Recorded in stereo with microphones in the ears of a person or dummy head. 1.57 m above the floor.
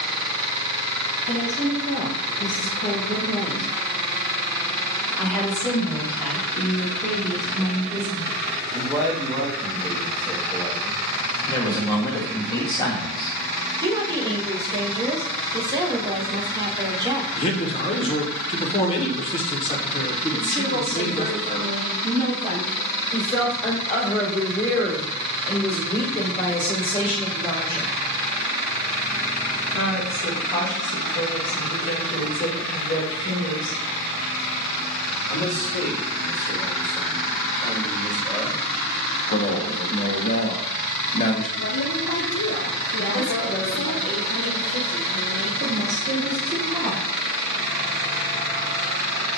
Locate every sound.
1.3 s a woman speaking: 45° left (ahead or behind), 1.6 m
5.2 s a woman speaking: 5° left (ahead or behind), 1.2 m
8.7 s a man speaking: 20° right (ahead or behind), 1.4 m
11.5 s a man speaking: 15° left (ahead or behind), 1.0 m
13.8 s a woman speaking: 20° right (ahead or behind), 0.8 m
17.4 s a man speaking: 35° left (ahead or behind), 0.7 m
20.3 s a woman speaking: 30° right (ahead or behind), 1.6 m
23.1 s a woman speaking: 20° left (ahead or behind), 2 m
29.7 s a woman speaking: 35° left (ahead or behind), 1.5 m
35.3 s a man speaking: 15° left (ahead or behind), 2 m
39.3 s a man speaking: 35° left (ahead or behind), 0.7 m
41.6 s a woman speaking: 70° left (ahead or behind), 0.7 m
43.0 s a woman speaking: 50° left (ahead or behind), 1.4 m
45.6 s a woman speaking: 20° right (ahead or behind), 1.6 m